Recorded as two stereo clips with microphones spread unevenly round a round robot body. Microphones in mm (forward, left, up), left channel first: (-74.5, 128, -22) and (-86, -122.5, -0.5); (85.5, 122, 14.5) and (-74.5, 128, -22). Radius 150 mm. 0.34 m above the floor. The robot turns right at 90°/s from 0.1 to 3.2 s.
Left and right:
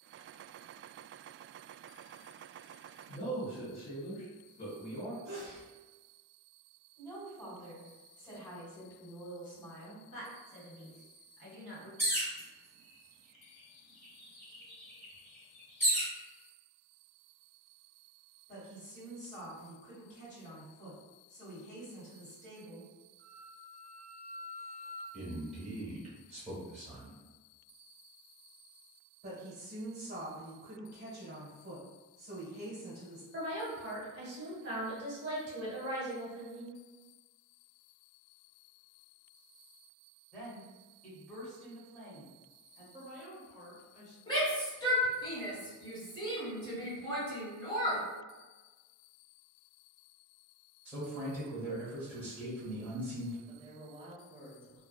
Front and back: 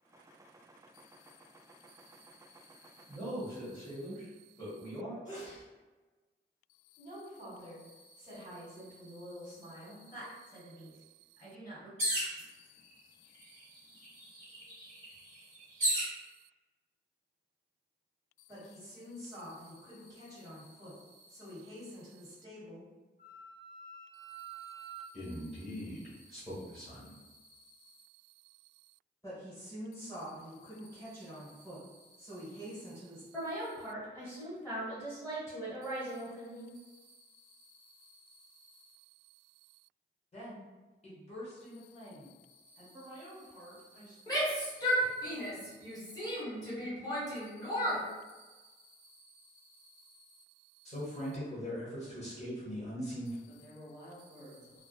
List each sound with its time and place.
3.1 s a man speaking: 70° left, 1.3 m; by 5.2 s 80° left, 1.3 m
5.2 s a sneeze: 75° right, 1.0 m
7.0 s a woman speaking: 155° left, 1.9 m
10.1 s a woman speaking: 35° left, 1.8 m
12.0 s a bird: 170° left, 2.0 m
18.5 s a woman speaking: 130° left, 1.4 m
23.2 s a flute: 30° left, 1.2 m
25.1 s a man speaking: 125° right, 1.1 m
29.2 s a woman speaking: 85° right, 1.0 m
33.3 s a woman speaking: 95° right, 1.0 m
40.3 s a woman speaking: 15° left, 0.9 m
42.9 s a woman speaking: 160° right, 0.8 m
44.3 s a shout: 65° left, 0.8 m
50.9 s a man speaking: 5° right, 0.9 m
53.5 s a man speaking: 150° right, 0.9 m